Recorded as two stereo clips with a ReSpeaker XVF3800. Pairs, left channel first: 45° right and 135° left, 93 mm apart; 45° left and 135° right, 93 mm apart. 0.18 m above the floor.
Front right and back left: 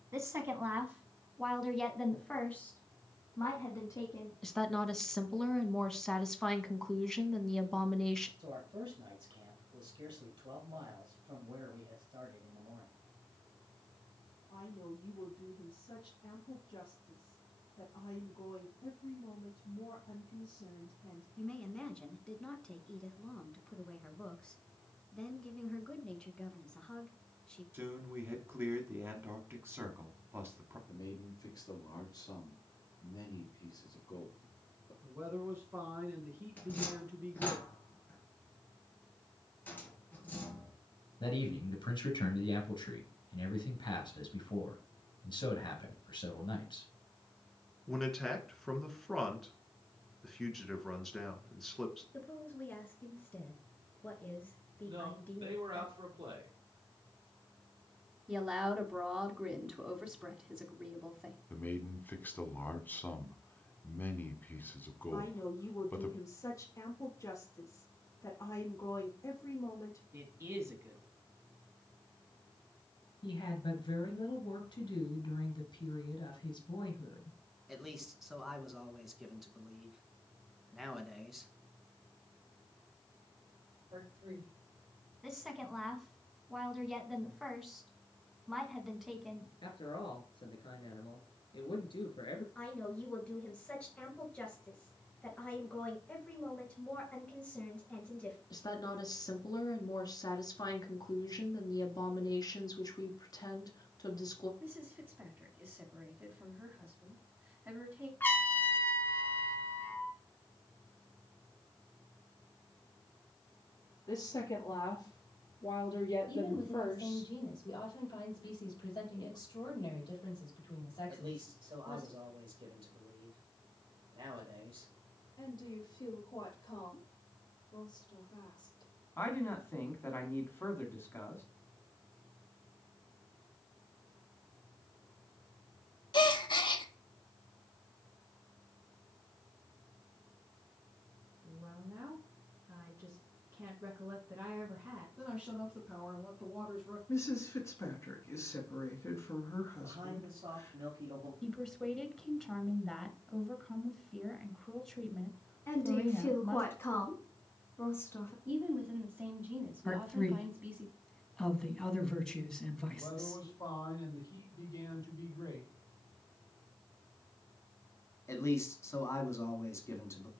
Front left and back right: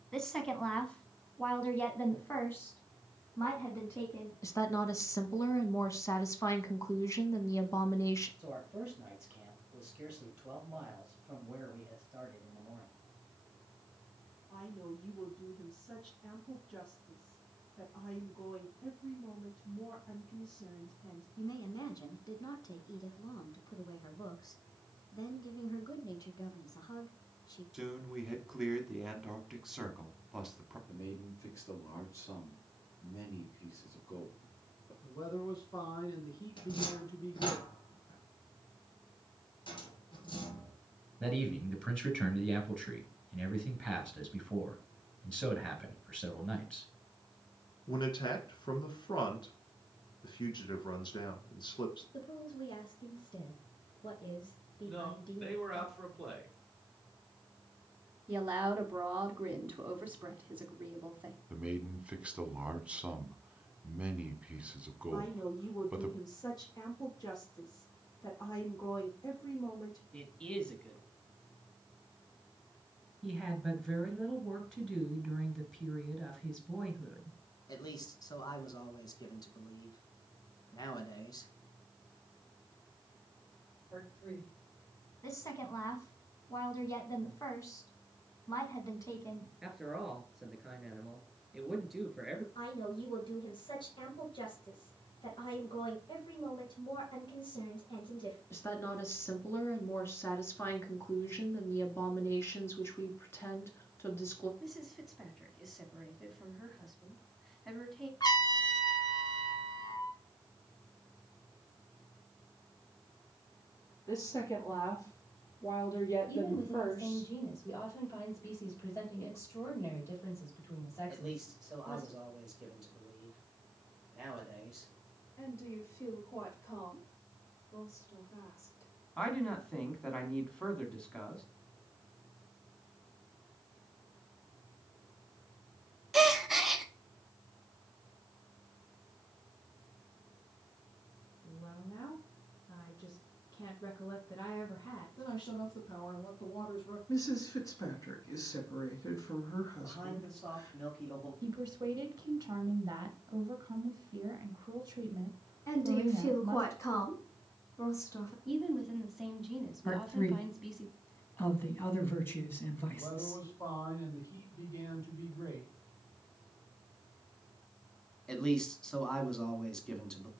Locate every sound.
0.1 s a woman speaking: 125° left, 1.4 m; by 4.3 s 10° right, 2.0 m
4.4 s a woman speaking: 35° left, 1.1 m
8.4 s a man speaking: 150° left, 4 m
14.5 s a woman speaking: 35° right, 3.5 m
21.4 s a woman speaking: 35° left, 1.5 m
27.7 s a man speaking: 145° left, 1.5 m
30.9 s a man speaking: 5° right, 3.5 m
35.0 s a man speaking: 75° left, 2.5 m
36.6 s a cupboard door: 25° left, 2.5 m
41.2 s a man speaking: 35° right, 3 m
47.9 s a man speaking: 45° left, 1.7 m
52.1 s a woman speaking: 25° left, 2 m
54.9 s a man speaking: 140° left, 3 m
58.3 s a woman speaking: 165° right, 1.0 m
61.5 s a man speaking: 80° right, 1.1 m
65.1 s a woman speaking: 5° left, 3.5 m
70.1 s a man speaking: 115° left, 1.3 m
73.2 s a woman speaking: 40° right, 2.5 m
77.7 s a man speaking: 50° left, 1.5 m
83.9 s a man speaking: 120° left, 5 m
85.2 s a woman speaking: 50° left, 1.9 m
89.6 s a man speaking: 45° right, 3 m
92.5 s a woman speaking: 30° left, 3.5 m
98.5 s a woman speaking: 15° right, 2 m
104.6 s a woman speaking: 135° left, 1.7 m
108.2 s a trumpet: 15° left, 1.5 m
114.1 s a woman speaking: straight ahead, 4.5 m
116.3 s a woman speaking: 10° right, 4.5 m
121.1 s a man speaking: 145° left, 4 m
125.4 s a woman speaking: 10° right, 3.5 m
129.2 s a man speaking: 20° right, 1.6 m
136.1 s a gasp: 50° right, 0.8 m
141.4 s a woman speaking: 85° left, 2 m
145.2 s a woman speaking: 60° left, 1.8 m
147.1 s a woman speaking: 5° left, 2.5 m
149.8 s a man speaking: 125° left, 4.5 m
151.4 s a woman speaking: 135° right, 1.2 m
155.7 s a woman speaking: 5° left, 2 m
158.4 s a woman speaking: 140° left, 1.5 m
159.8 s a man speaking: 30° left, 1.3 m
162.9 s a man speaking: straight ahead, 5 m
168.3 s a man speaking: 30° right, 1.3 m